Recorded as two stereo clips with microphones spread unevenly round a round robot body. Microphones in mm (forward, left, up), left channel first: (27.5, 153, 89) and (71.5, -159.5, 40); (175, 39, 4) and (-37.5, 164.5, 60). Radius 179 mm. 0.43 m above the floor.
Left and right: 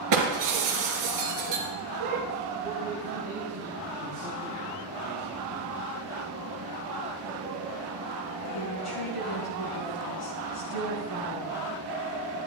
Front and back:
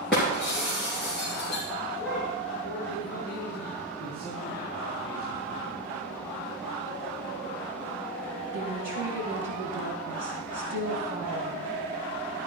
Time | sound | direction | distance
0.1 | breaking glass | 120° right | 2.5 m
2.6 | a man speaking | 145° right | 3.5 m
8.5 | a woman speaking | 145° left | 5 m